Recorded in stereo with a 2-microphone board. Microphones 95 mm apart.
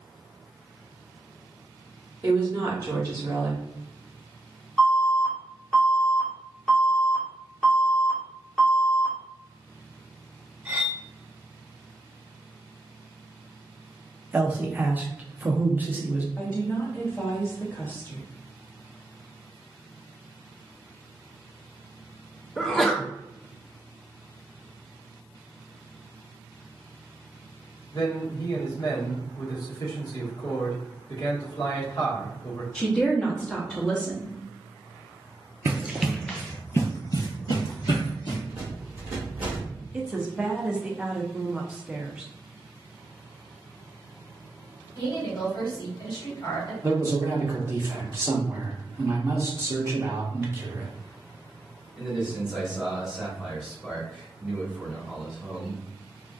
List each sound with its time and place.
2.2 s a woman speaking: 40° right (ahead or behind), 0.9 m
4.8 s an alarm: 5° left (ahead or behind), 1.6 m
10.7 s cutlery clinking: 15° right (ahead or behind), 1.1 m
14.3 s a man speaking: 20° right (ahead or behind), 0.6 m
16.4 s a woman speaking: 20° left (ahead or behind), 0.9 m
22.6 s a sneeze: 5° left (ahead or behind), 0.6 m
27.9 s a man speaking: 50° left (ahead or behind), 1.1 m
32.8 s a woman speaking: 10° left (ahead or behind), 0.8 m
35.6 s running footsteps: 25° right (ahead or behind), 0.6 m; by 38.4 s 60° left (ahead or behind), 1.3 m
38.5 s a rattle: 15° right (ahead or behind), 1.2 m
39.9 s a woman speaking: 10° right (ahead or behind), 0.5 m
45.0 s a woman speaking: 50° left (ahead or behind), 1.7 m
46.8 s a man speaking: 25° right (ahead or behind), 0.8 m
52.0 s a man speaking: 5° right (ahead or behind), 1.4 m